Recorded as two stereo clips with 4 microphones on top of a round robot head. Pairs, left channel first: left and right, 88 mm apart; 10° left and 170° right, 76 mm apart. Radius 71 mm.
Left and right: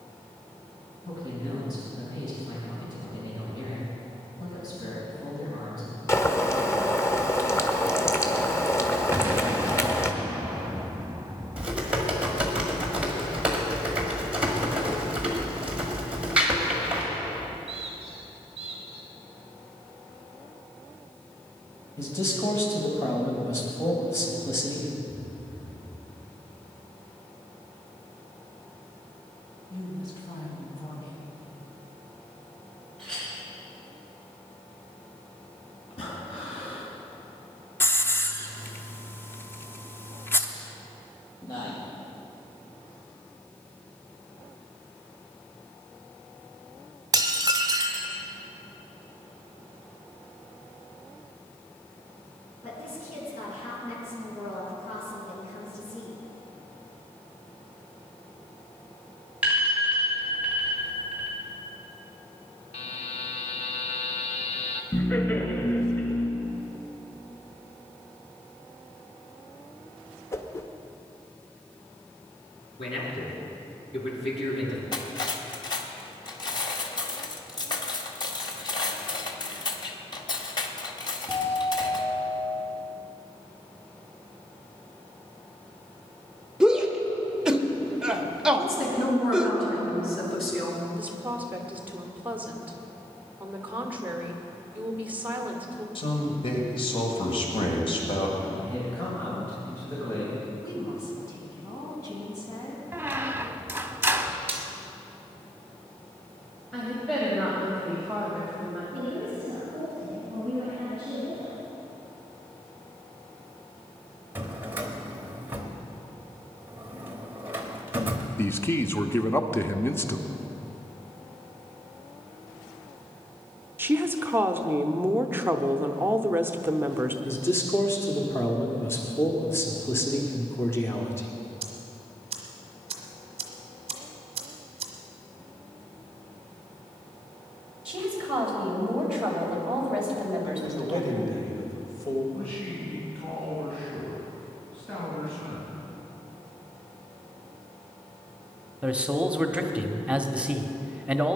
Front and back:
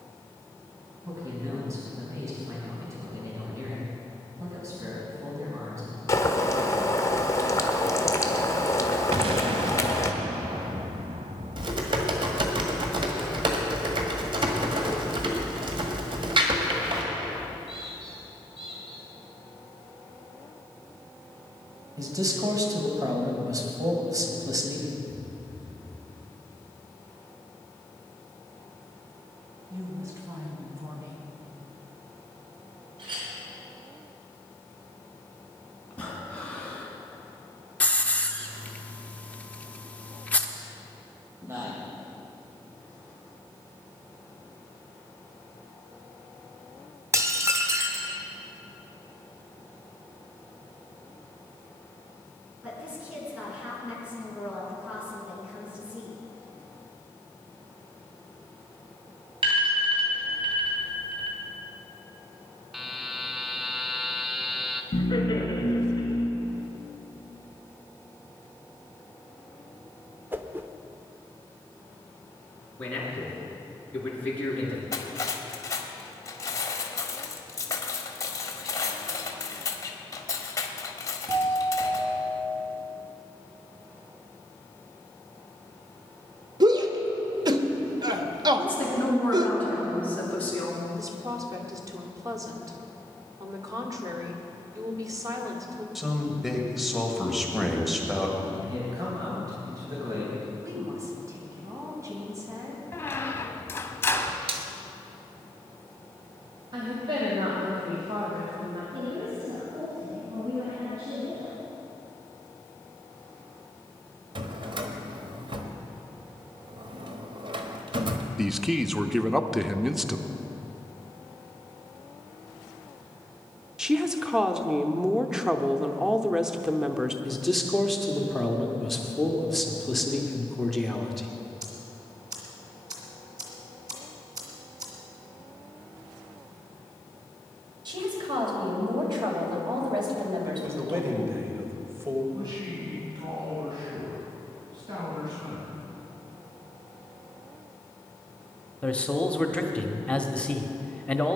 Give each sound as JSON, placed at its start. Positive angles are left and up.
{"t": 1.1, "sound": "a man speaking", "azimuth_deg": 140, "distance_m": 3.5}
{"t": 6.1, "sound": "boiling", "azimuth_deg": 45, "distance_m": 1.4}
{"t": 9.1, "sound": "an explosion", "azimuth_deg": -160, "distance_m": 0.5}
{"t": 11.6, "sound": "typing on a keyboard", "azimuth_deg": -170, "distance_m": 1.8}
{"t": 17.7, "sound": "a squeak", "azimuth_deg": -130, "distance_m": 2.5}
{"t": 22.0, "sound": "a man speaking", "azimuth_deg": 150, "distance_m": 2.5}
{"t": 25.1, "sound": "a phone buzzing", "azimuth_deg": -175, "distance_m": 3.5}
{"t": 29.7, "sound": "a woman speaking", "azimuth_deg": 140, "distance_m": 3.5}
{"t": 33.0, "sound": "a clink", "azimuth_deg": 175, "distance_m": 4.0}
{"t": 35.9, "sound": "breathing", "azimuth_deg": 85, "distance_m": 3.5}
{"t": 37.8, "sound": "a hiss", "azimuth_deg": 60, "distance_m": 1.0}
{"t": 41.4, "sound": "a man speaking", "azimuth_deg": 140, "distance_m": 3.0}
{"t": 47.1, "sound": "dishes clattering", "azimuth_deg": -125, "distance_m": 1.1}
{"t": 52.6, "sound": "a woman speaking", "azimuth_deg": 115, "distance_m": 6.0}
{"t": 59.4, "sound": "an alarm", "azimuth_deg": -165, "distance_m": 3.0}
{"t": 62.7, "sound": "a buzzer", "azimuth_deg": 105, "distance_m": 0.9}
{"t": 64.9, "sound": "laughter", "azimuth_deg": 30, "distance_m": 2.5}
{"t": 70.3, "sound": "a whoosh", "azimuth_deg": 135, "distance_m": 0.8}
{"t": 72.8, "sound": "a man speaking", "azimuth_deg": 80, "distance_m": 5.5}
{"t": 74.9, "sound": "cutlery clinking", "azimuth_deg": 55, "distance_m": 1.6}
{"t": 81.3, "sound": "a doorbell", "azimuth_deg": 175, "distance_m": 4.5}
{"t": 86.6, "sound": "a shout", "azimuth_deg": -175, "distance_m": 1.2}
{"t": 88.6, "sound": "a woman speaking", "azimuth_deg": 80, "distance_m": 5.5}
{"t": 91.0, "sound": "a woman speaking", "azimuth_deg": -155, "distance_m": 1.8}
{"t": 96.0, "sound": "a man speaking", "azimuth_deg": 105, "distance_m": 1.9}
{"t": 98.5, "sound": "a man speaking", "azimuth_deg": 155, "distance_m": 3.0}
{"t": 100.6, "sound": "a woman speaking", "azimuth_deg": 145, "distance_m": 3.5}
{"t": 102.9, "sound": "a squeak", "azimuth_deg": -30, "distance_m": 0.9}
{"t": 104.5, "sound": "frying", "azimuth_deg": -165, "distance_m": 1.1}
{"t": 106.7, "sound": "a woman speaking", "azimuth_deg": 175, "distance_m": 2.5}
{"t": 108.9, "sound": "a woman speaking", "azimuth_deg": -130, "distance_m": 3.5}
{"t": 114.3, "sound": "a drawer", "azimuth_deg": -160, "distance_m": 1.0}
{"t": 118.4, "sound": "a man speaking", "azimuth_deg": 105, "distance_m": 0.8}
{"t": 123.8, "sound": "a woman speaking", "azimuth_deg": -100, "distance_m": 0.8}
{"t": 127.2, "sound": "a man speaking", "azimuth_deg": 95, "distance_m": 1.5}
{"t": 131.6, "sound": "ticking", "azimuth_deg": -115, "distance_m": 1.2}
{"t": 137.8, "sound": "a woman speaking", "azimuth_deg": -170, "distance_m": 3.0}
{"t": 140.4, "sound": "a man speaking", "azimuth_deg": 135, "distance_m": 2.0}
{"t": 142.3, "sound": "a man speaking", "azimuth_deg": 165, "distance_m": 3.5}
{"t": 148.8, "sound": "a man speaking", "azimuth_deg": -35, "distance_m": 1.1}